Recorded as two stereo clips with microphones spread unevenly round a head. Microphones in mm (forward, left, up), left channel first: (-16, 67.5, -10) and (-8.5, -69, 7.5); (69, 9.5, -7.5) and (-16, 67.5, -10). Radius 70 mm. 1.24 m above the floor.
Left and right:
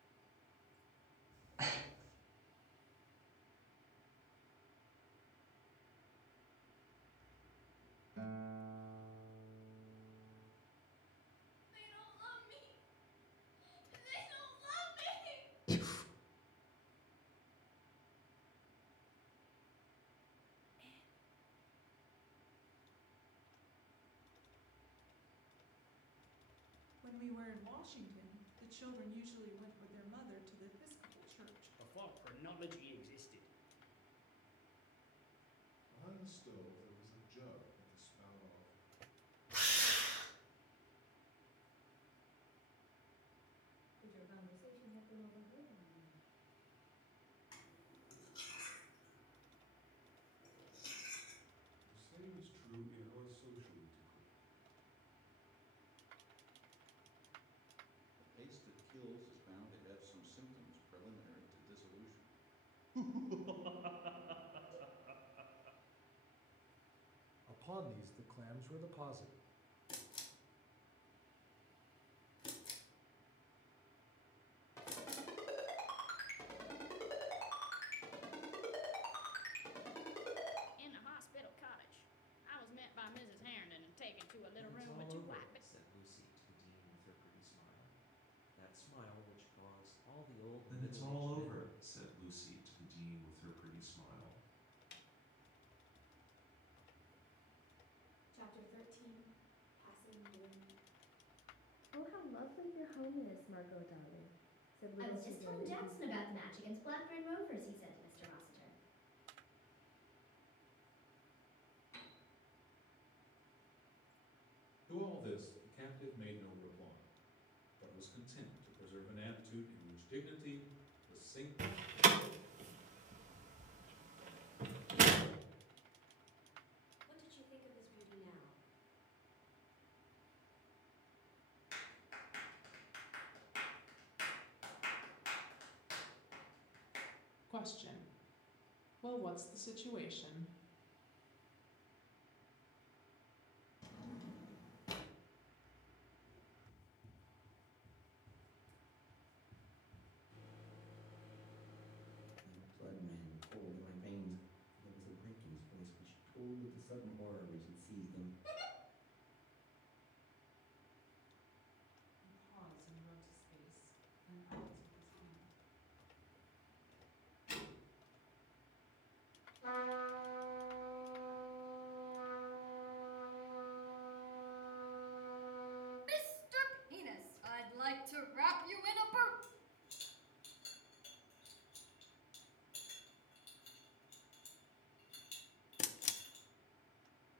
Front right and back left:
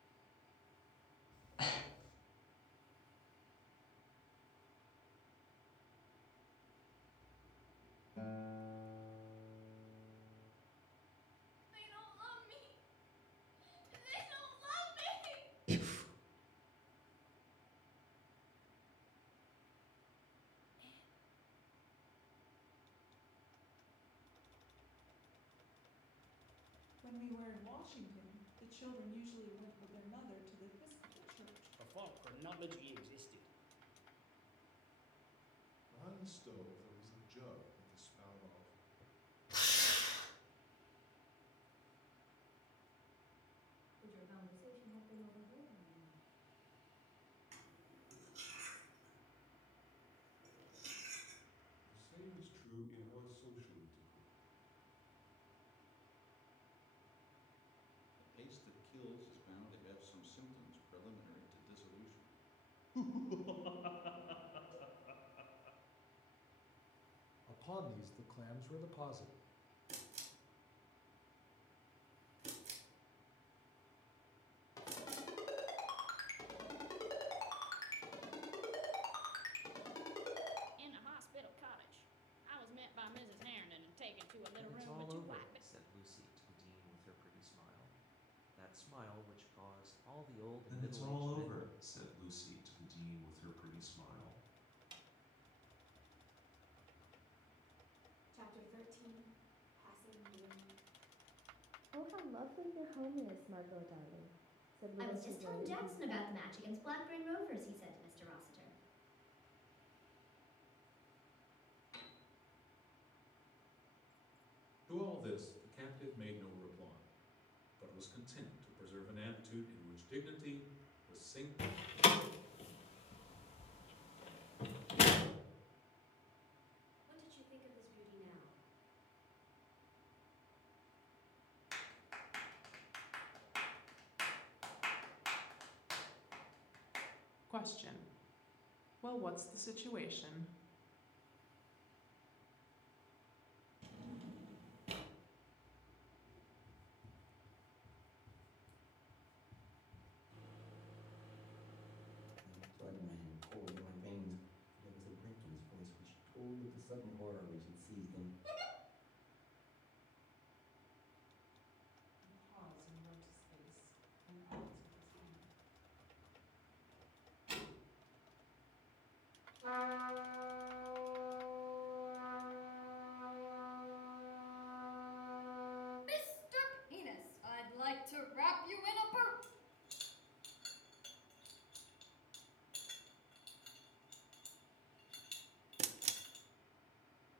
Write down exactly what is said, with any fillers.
When we were in Washington, the children usually went with their mother to the Episcopal Church. Before chronology existed. Behind the stove, there was a jug with the spout off. Could your conversation have been overheard? The same is true in our social intercourse. The pace that kills is bound to have some symptoms preliminary to dissolution. Upon these, the clams were deposited. In the hospital cottage, I was met by Missus Harrington and taken to a little room with two white beds, said Lucy to the dean with her pretty smile. That smile which caused all the old and it's all over, said Lucy to the dean with her pretty smile. Chapter thirteen, Passing Journey. Oh, how lovely your home is, Margot, darling, said Lucy. I was just telling Jackson about the match against Blackburn Rovers, he said to Mister Rossiter. To all this, the captive made no reply, but was content to preserve an attitude in which dignity was single. What did you think of this beauty now? Question. Well, what's the situation? Sudden horror which had seized him. He paused and rubbed his face and eyes with his hand. Mister Penis, I'd like to wrap you in a burp.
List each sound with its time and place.
1.3 s breathing: 30° right, 1.4 m
8.2 s a guitar: 80° right, 1.4 m
11.7 s crying: 70° left, 2.0 m
15.7 s breathing: 160° left, 0.6 m
20.8 s whispering: 10° left, 0.8 m
27.0 s a woman speaking: 80° right, 1.3 m
31.8 s a man speaking: 110° left, 1.0 m
35.9 s a man speaking: 60° left, 2 m
39.5 s a drill: 10° left, 3 m
44.0 s a woman speaking: 75° left, 4.5 m
47.5 s cutlery clinking: 150° left, 2.0 m
51.9 s a man speaking: 30° right, 2 m
58.2 s a man speaking: 20° right, 1.5 m
63.0 s laughter: 45° right, 0.9 m
64.7 s a cowbell: 70° left, 4 m
67.5 s a man speaking: 20° right, 0.6 m
69.9 s a camera shutter: 145° left, 1.9 m
74.8 s a ringtone: 20° left, 1.9 m
80.8 s a woman speaking: 125° left, 0.7 m
84.6 s a man speaking: 65° left, 0.7 m
90.7 s a man speaking: 20° left, 3.5 m
94.9 s a snare drum: 105° left, 1.1 m
98.3 s a woman speaking: 90° left, 5 m
101.9 s a woman speaking: 95° left, 0.7 m
105.0 s a woman speaking: 60° left, 4.5 m
111.9 s a piano: 20° left, 3 m
114.9 s a man speaking: 60° left, 4.5 m
121.6 s a door slam: 60° right, 0.8 m
127.1 s a woman speaking: 145° left, 1.7 m
131.7 s a clap: 55° left, 2 m
137.5 s a woman speaking: 40° left, 1.0 m
143.8 s a drawer: 160° left, 0.6 m
146.3 s footsteps: 15° right, 3 m; by 150.1 s 80° right, 1.5 m
150.3 s a microwave: 125° left, 3 m
152.4 s a man speaking: 95° left, 4.5 m
158.4 s a giggle: 115° left, 4.5 m
162.2 s a woman speaking: 115° left, 4.5 m
164.5 s a door slam: 115° left, 5 m
169.6 s a trumpet: 115° left, 3.5 m
176.1 s a shout: 60° right, 0.9 m
179.4 s a rattle: 50° left, 2 m
185.8 s a camera shutter: 135° left, 0.5 m